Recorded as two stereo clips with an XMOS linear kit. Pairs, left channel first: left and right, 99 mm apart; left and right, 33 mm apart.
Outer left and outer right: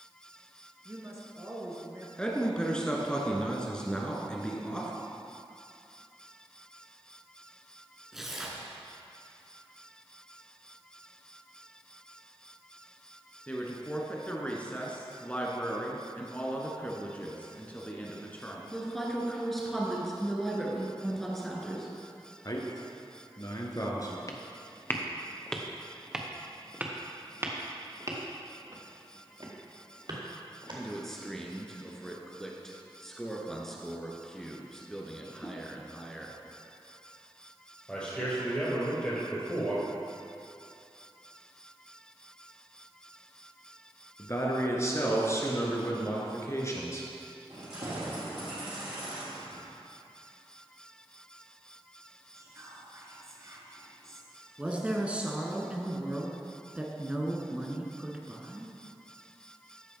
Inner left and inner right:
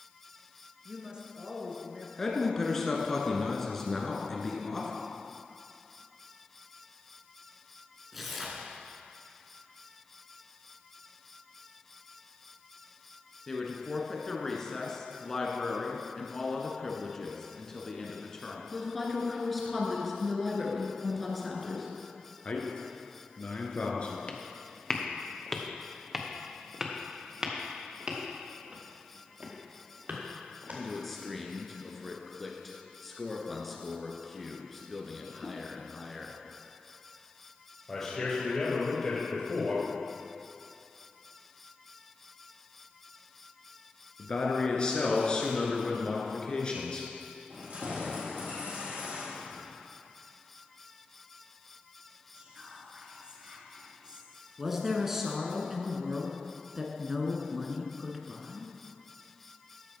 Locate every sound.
0.8 s a woman speaking: 30° right (ahead or behind), 1.5 m
2.2 s a man speaking: 10° left (ahead or behind), 1.3 m
8.1 s tearing paper: 5° right (ahead or behind), 1.5 m
13.5 s a woman speaking: 15° left (ahead or behind), 1.2 m
18.7 s a woman speaking: centre (ahead or behind), 1.6 m
22.4 s a man speaking: 40° left (ahead or behind), 1.4 m
24.3 s footsteps: 35° left (ahead or behind), 1.5 m; by 30.8 s 50° right (ahead or behind), 3.5 m
30.7 s a man speaking: 5° left (ahead or behind), 1.3 m
35.4 s a whoosh: 35° left (ahead or behind), 1.8 m
37.9 s a man speaking: 10° left (ahead or behind), 2.5 m
44.2 s a man speaking: 30° left (ahead or behind), 1.5 m
47.5 s keys jangling: 55° right (ahead or behind), 3.5 m
52.3 s whispering: 30° right (ahead or behind), 1.5 m
54.6 s a woman speaking: 10° right (ahead or behind), 1.1 m